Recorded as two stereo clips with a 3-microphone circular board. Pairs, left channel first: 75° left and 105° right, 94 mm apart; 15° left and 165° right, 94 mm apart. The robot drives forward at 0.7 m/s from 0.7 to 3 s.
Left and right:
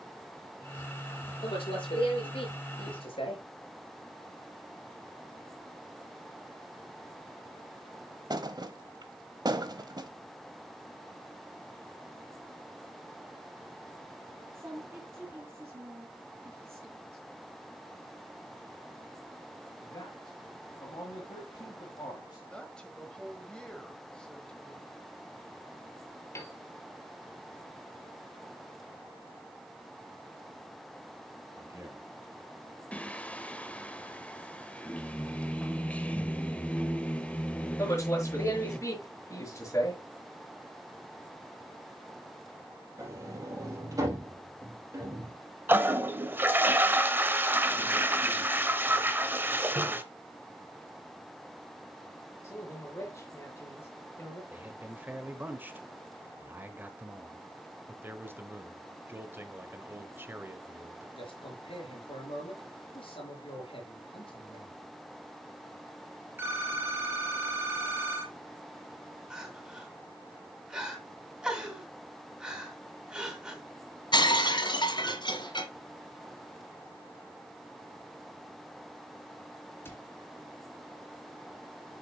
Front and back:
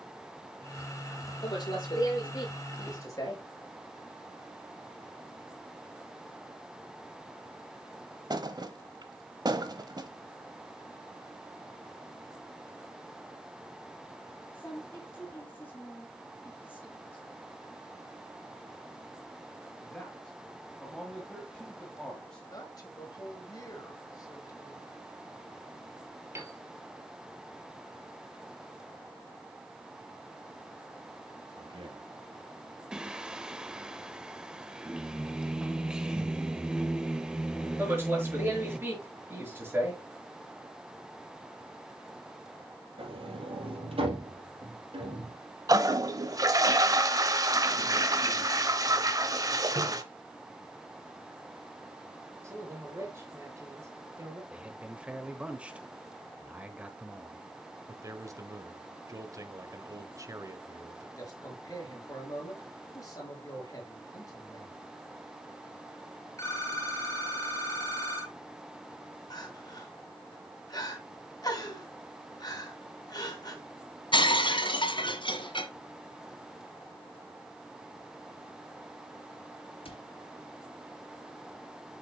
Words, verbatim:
How much less would Harry's be? Who's to say? Some pixie pieces more. That, among the thirteenth of August. That took a whole year, said Toby. Again. How much less would Harry's be? Who's to say? Some of them were rich connections. They had been fairly bunched, and I got them all. But there was the moon, jolting like an old chariot wheel. Just don't pay him for a moment with some of your heavy hunting money.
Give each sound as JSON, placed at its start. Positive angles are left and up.
{"t": 1.4, "sound": "a woman speaking", "azimuth_deg": 60, "distance_m": 5.0}
{"t": 8.3, "sound": "a thud", "azimuth_deg": -135, "distance_m": 0.8}
{"t": 14.5, "sound": "a woman speaking", "azimuth_deg": -50, "distance_m": 1.6}
{"t": 19.8, "sound": "a man speaking", "azimuth_deg": 95, "distance_m": 2.5}
{"t": 22.5, "sound": "a woman speaking", "azimuth_deg": 0, "distance_m": 1.7}
{"t": 26.4, "sound": "a piano", "azimuth_deg": 135, "distance_m": 1.6}
{"t": 31.6, "sound": "a man speaking", "azimuth_deg": -160, "distance_m": 3.0}
{"t": 32.9, "sound": "singing", "azimuth_deg": 125, "distance_m": 0.8}
{"t": 37.8, "sound": "a woman speaking", "azimuth_deg": 130, "distance_m": 5.5}
{"t": 43.0, "sound": "a sliding door", "azimuth_deg": -160, "distance_m": 3.5}
{"t": 45.7, "sound": "a toilet flushing", "azimuth_deg": -160, "distance_m": 0.8}
{"t": 52.4, "sound": "a man speaking", "azimuth_deg": 135, "distance_m": 5.0}
{"t": 54.5, "sound": "a man speaking", "azimuth_deg": -110, "distance_m": 1.0}
{"t": 57.9, "sound": "a man speaking", "azimuth_deg": -155, "distance_m": 1.0}
{"t": 61.2, "sound": "a man speaking", "azimuth_deg": 70, "distance_m": 5.0}
{"t": 66.4, "sound": "a phone ringing", "azimuth_deg": -40, "distance_m": 2.5}
{"t": 69.3, "sound": "crying", "azimuth_deg": -25, "distance_m": 3.0}
{"t": 74.1, "sound": "breaking glass", "azimuth_deg": 40, "distance_m": 1.2}
{"t": 79.8, "sound": "a cupboard door", "azimuth_deg": 10, "distance_m": 2.5}